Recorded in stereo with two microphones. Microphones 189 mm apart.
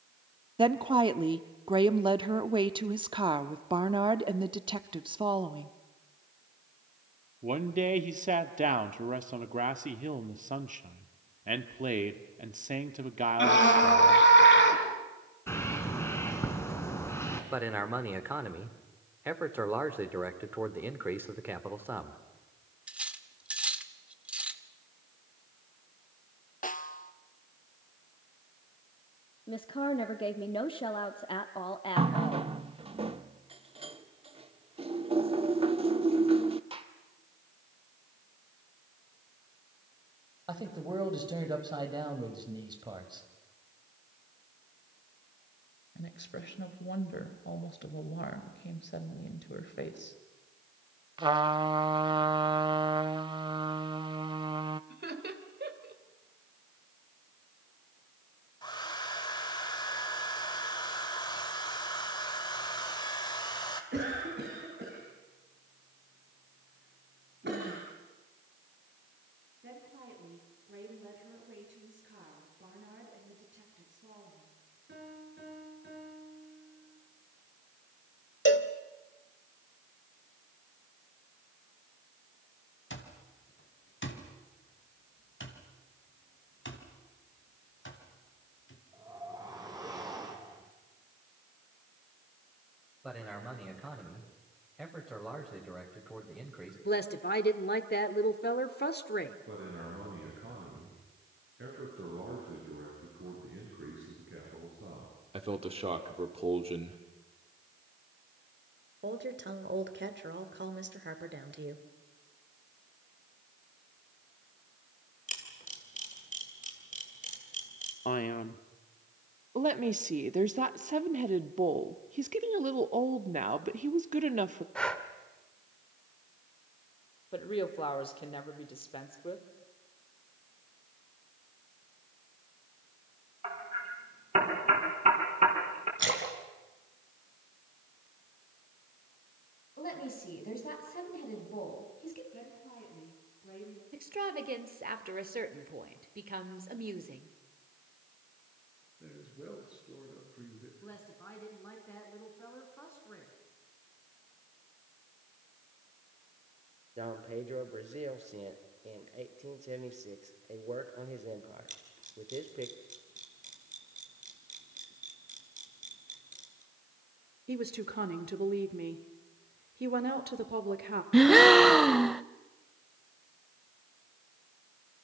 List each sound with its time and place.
0.6 s a woman speaking: 25° right (ahead or behind), 0.8 m
7.4 s a man speaking: 40° right (ahead or behind), 1.1 m
13.4 s a scream: 70° left (ahead or behind), 4.5 m
15.5 s a bird: 15° left (ahead or behind), 2.5 m
17.5 s a man speaking: 10° right (ahead or behind), 1.7 m
22.9 s cutlery clinking: 5° right (ahead or behind), 0.9 m
26.6 s a snare drum: 40° left (ahead or behind), 0.9 m
29.5 s a woman speaking: 25° left (ahead or behind), 0.9 m
32.0 s a running tap: 30° right (ahead or behind), 0.7 m
36.7 s a gunshot: 30° right (ahead or behind), 1.4 m
40.5 s a man speaking: 20° right (ahead or behind), 3 m
46.0 s a woman speaking: 65° left (ahead or behind), 2 m
51.2 s a trumpet: 25° right (ahead or behind), 0.5 m
54.9 s laughter: 60° right (ahead or behind), 2.5 m
58.6 s a hair dryer: 20° left (ahead or behind), 1.8 m
63.9 s a cough: 65° right (ahead or behind), 4.5 m
69.6 s a woman speaking: 75° right (ahead or behind), 9.5 m
74.9 s a piano: 65° right (ahead or behind), 6.5 m
78.5 s a cowbell: 70° left (ahead or behind), 1.3 m
82.9 s an alarm clock: 70° left (ahead or behind), 2.5 m
88.9 s a whoosh: 20° right (ahead or behind), 3 m
93.0 s a man speaking: 5° right (ahead or behind), 3.5 m
96.8 s a woman speaking: 55° left (ahead or behind), 1.3 m
99.5 s a man speaking: 85° right, 7 m
105.3 s a man speaking: 30° right (ahead or behind), 1.6 m
109.0 s a woman speaking: 65° right (ahead or behind), 2 m
115.3 s a camera shutter: 40° left (ahead or behind), 3 m
118.0 s a man speaking: 45° left (ahead or behind), 0.9 m
119.5 s a woman speaking: 40° right (ahead or behind), 0.9 m
124.8 s breathing: 5° left (ahead or behind), 1.4 m
127.3 s a woman speaking: 25° left (ahead or behind), 2.0 m
133.4 s hammering: 35° right (ahead or behind), 5 m
136.0 s a splash: 75° right (ahead or behind), 3 m
139.8 s a woman speaking: 50° left (ahead or behind), 5 m
142.3 s a woman speaking: 50° left (ahead or behind), 6 m
143.9 s a woman speaking: 50° right (ahead or behind), 1.7 m
149.0 s a man speaking: 5° right (ahead or behind), 8 m
150.8 s a woman speaking: 10° left (ahead or behind), 5.5 m
157.0 s a man speaking: 35° right (ahead or behind), 2 m
161.7 s a camera shutter: 40° right (ahead or behind), 2.5 m
167.5 s a woman speaking: 55° right (ahead or behind), 1.5 m
171.1 s a gasp: centre (ahead or behind), 0.6 m